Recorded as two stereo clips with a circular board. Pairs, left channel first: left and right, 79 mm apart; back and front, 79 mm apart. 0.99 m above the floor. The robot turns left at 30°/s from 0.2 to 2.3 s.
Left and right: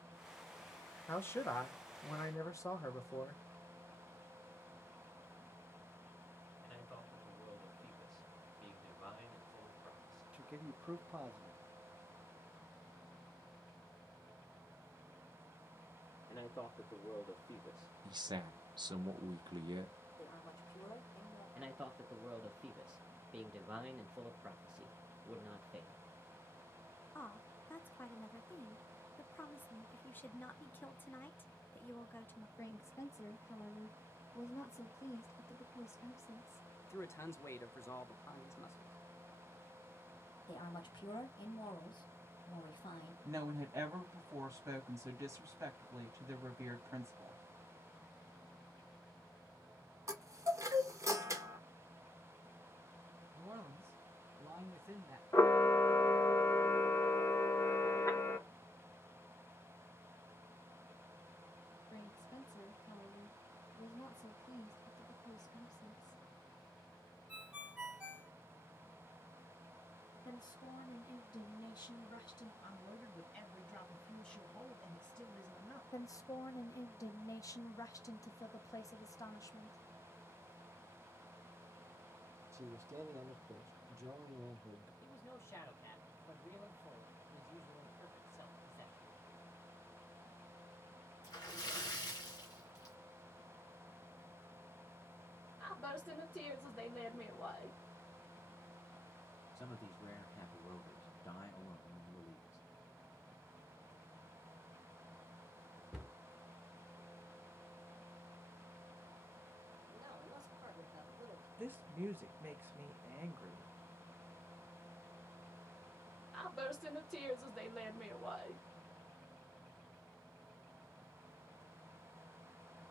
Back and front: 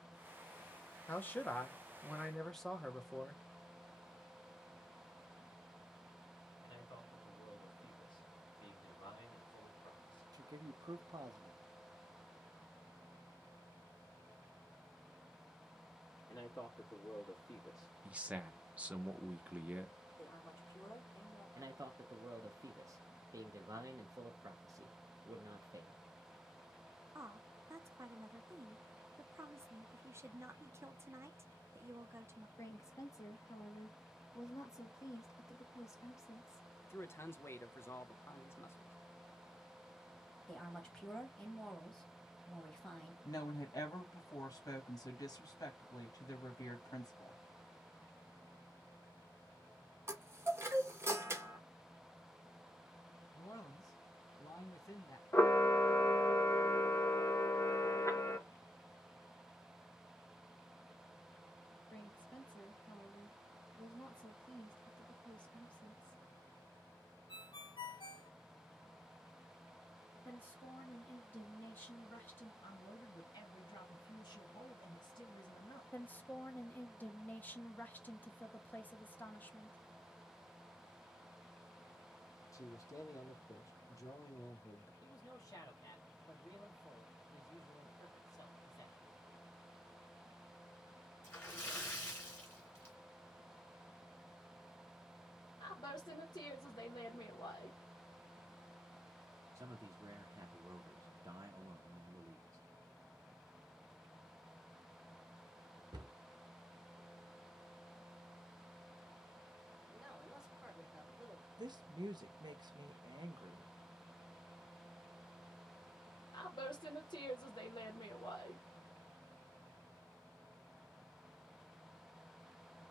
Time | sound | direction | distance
1.1 | a man speaking | 135° left | 0.6 m
6.6 | a man speaking | 170° left | 1.8 m
10.3 | a man speaking | 20° right | 0.6 m
16.3 | a man speaking | 140° left | 1.2 m
18.0 | a man speaking | 75° right | 0.7 m
20.2 | a woman speaking | 125° left | 1.4 m
21.6 | a man speaking | 20° right | 0.5 m
27.1 | a woman speaking | 35° left | 0.6 m
32.6 | a woman speaking | 135° left | 1.0 m
36.8 | a man speaking | 130° left | 0.5 m
40.5 | a woman speaking | 100° left | 1.3 m
43.2 | a woman speaking | 145° right | 0.9 m
50.1 | a chime | 50° right | 0.8 m
53.3 | a man speaking | 145° right | 1.1 m
55.3 | a camera shutter | 135° left | 0.7 m
61.9 | a woman speaking | 110° left | 1.4 m
67.3 | a ringtone | 170° right | 1.1 m
70.2 | a woman speaking | 115° left | 1.8 m
72.6 | a man speaking | 170° left | 1.9 m
75.9 | a woman speaking | 115° left | 0.6 m
82.5 | a man speaking | 140° right | 0.7 m
85.0 | a man speaking | 140° left | 1.6 m
91.2 | a splash | 120° left | 1.8 m
95.6 | a woman speaking | 170° left | 1.1 m
99.5 | a man speaking | 40° left | 0.6 m
105.9 | a cupboard door | 5° right | 0.9 m
109.9 | a man speaking | 80° right | 1.1 m
111.6 | a woman speaking | 25° right | 0.7 m
116.3 | a woman speaking | straight behind | 1.1 m